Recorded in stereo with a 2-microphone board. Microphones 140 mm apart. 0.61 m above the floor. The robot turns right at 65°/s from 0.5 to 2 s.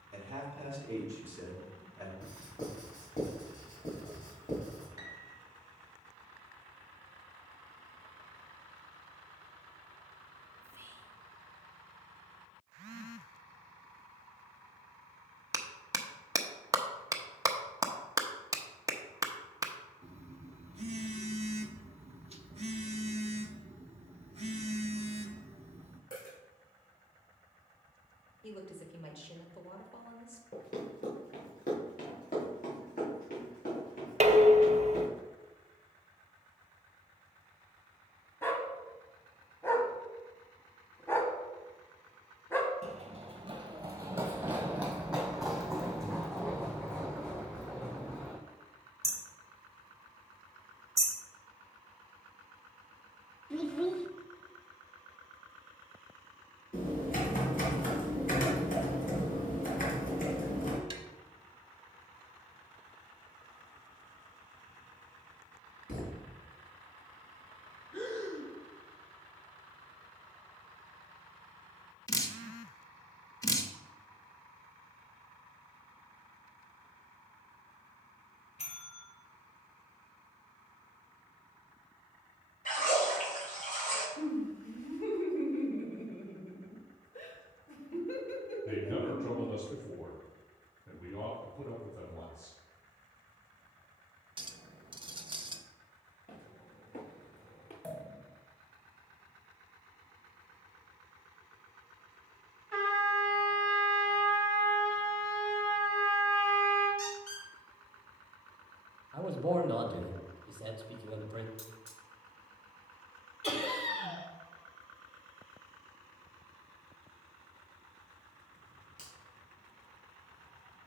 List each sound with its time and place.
0.1 s a man speaking: 65° right, 2.5 m; by 2.1 s 30° left, 2.5 m
2.2 s writing: 70° left (ahead or behind), 2.5 m
5.0 s a piano: 20° right (ahead or behind), 1.3 m
10.6 s whispering: 20° right (ahead or behind), 0.7 m
15.5 s a clap: 25° right (ahead or behind), 0.7 m
20.0 s a phone buzzing: 50° right (ahead or behind), 0.8 m
26.1 s a dropped coin: 80° left, 3.5 m
28.4 s a woman speaking: 45° left (ahead or behind), 1.7 m
30.5 s running footsteps: 65° left (ahead or behind), 3 m; by 35.2 s 85° left, 5 m
34.2 s dishes clattering: 50° right (ahead or behind), 0.5 m
38.4 s a dog barking: 15° left (ahead or behind), 1.1 m
42.8 s running footsteps: 55° right (ahead or behind), 0.9 m; by 48.3 s 10° left (ahead or behind), 3.5 m
49.0 s hammering: 25° right (ahead or behind), 1.3 m
53.5 s a child speaking: 5° left (ahead or behind), 0.6 m
56.7 s typing on a keyboard: 80° left, 2.5 m
60.9 s tapping: 40° right (ahead or behind), 0.9 m
65.9 s a thud: 80° left, 3 m
67.9 s breathing: 10° left (ahead or behind), 2 m
72.1 s dripping: 25° left (ahead or behind), 0.7 m
78.6 s a bell: 50° left (ahead or behind), 1.3 m
82.7 s a splash: 70° left (ahead or behind), 2 m
84.2 s laughter: 70° left (ahead or behind), 2 m
88.7 s a man speaking: 20° left (ahead or behind), 2.5 m
94.4 s a clink: 35° right (ahead or behind), 0.5 m
96.3 s footsteps: 75° left (ahead or behind), 2 m; by 97.7 s 50° left (ahead or behind), 1.9 m
97.8 s a pop: 15° left (ahead or behind), 1.2 m
102.7 s a trumpet: 5° left (ahead or behind), 2 m
107.0 s a squeak: 75° left (ahead or behind), 2 m
109.1 s a man speaking: 35° right (ahead or behind), 1.0 m
111.6 s cutlery clinking: 50° left (ahead or behind), 3.5 m
113.4 s laughter: 50° left (ahead or behind), 1.9 m
119.0 s a finger snap: 70° left (ahead or behind), 2.5 m